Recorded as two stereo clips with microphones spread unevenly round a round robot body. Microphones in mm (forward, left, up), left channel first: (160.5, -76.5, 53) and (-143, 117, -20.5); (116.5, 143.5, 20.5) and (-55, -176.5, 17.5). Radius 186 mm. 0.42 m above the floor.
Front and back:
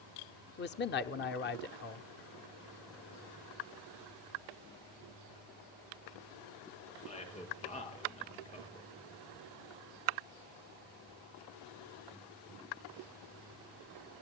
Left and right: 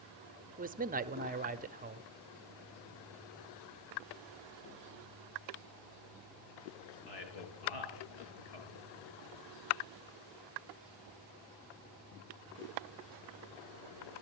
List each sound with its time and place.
0.6 s a man speaking: 85° right, 0.8 m
7.1 s a man speaking: 40° left, 6 m